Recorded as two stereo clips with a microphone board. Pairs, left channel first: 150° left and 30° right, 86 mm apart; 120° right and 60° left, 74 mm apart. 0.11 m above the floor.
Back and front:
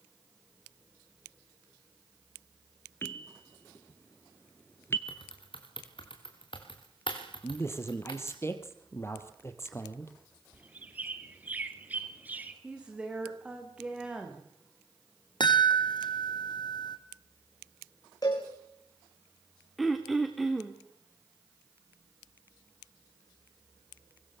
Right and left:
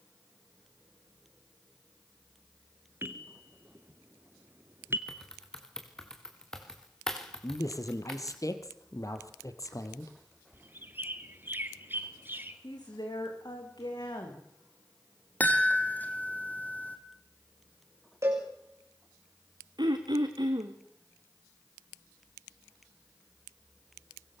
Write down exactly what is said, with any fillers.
"This is a nice fix," Ralph exclaimed. "He's there again."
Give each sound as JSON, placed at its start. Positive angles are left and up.
{"t": 3.0, "sound": "a bell", "azimuth_deg": 100, "distance_m": 1.2}
{"t": 5.1, "sound": "typing on a keyboard", "azimuth_deg": 155, "distance_m": 4.5}
{"t": 7.4, "sound": "a man speaking", "azimuth_deg": -155, "distance_m": 3.0}
{"t": 10.5, "sound": "a bird", "azimuth_deg": 25, "distance_m": 1.7}
{"t": 12.6, "sound": "a woman speaking", "azimuth_deg": -105, "distance_m": 7.5}
{"t": 15.4, "sound": "a chime", "azimuth_deg": 175, "distance_m": 2.5}
{"t": 18.2, "sound": "a cowbell", "azimuth_deg": 110, "distance_m": 7.0}
{"t": 19.8, "sound": "throat clearing", "azimuth_deg": 60, "distance_m": 3.0}